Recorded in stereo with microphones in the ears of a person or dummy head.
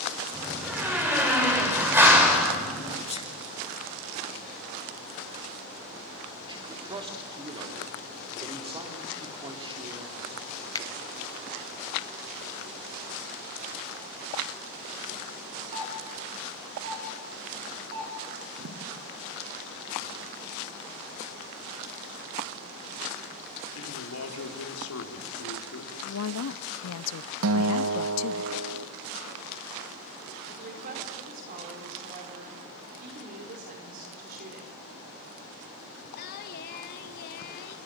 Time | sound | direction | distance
0.3 | a door slam | 15° right (ahead or behind) | 5.5 m
3.1 | a sneeze | 25° left (ahead or behind) | 2 m
6.5 | a man speaking | 35° right (ahead or behind) | 4 m
10.8 | a finger snap | 25° left (ahead or behind) | 0.7 m
15.7 | a doorbell | 40° right (ahead or behind) | 6 m
18.6 | a thud | 60° right (ahead or behind) | 1.8 m
23.7 | a man speaking | 85° left | 4.5 m
26.0 | a woman speaking | 80° left | 0.7 m
27.4 | a guitar | 75° right (ahead or behind) | 1.3 m
30.5 | a woman speaking | 45° right (ahead or behind) | 4.5 m
36.2 | singing | 55° left (ahead or behind) | 2.5 m